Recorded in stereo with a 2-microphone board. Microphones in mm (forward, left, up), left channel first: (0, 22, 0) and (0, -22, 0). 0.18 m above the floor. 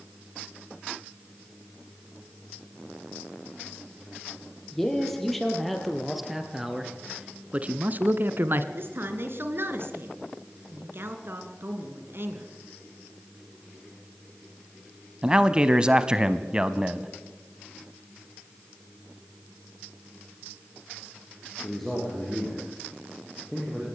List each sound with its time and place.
4.7 s a man speaking: 5° left (ahead or behind), 5 m; by 8.7 s 55° right (ahead or behind), 1.7 m
8.8 s a woman speaking: 55° right (ahead or behind), 3 m
15.2 s a man speaking: 20° right (ahead or behind), 1.0 m
21.6 s a man speaking: 5° left (ahead or behind), 7.5 m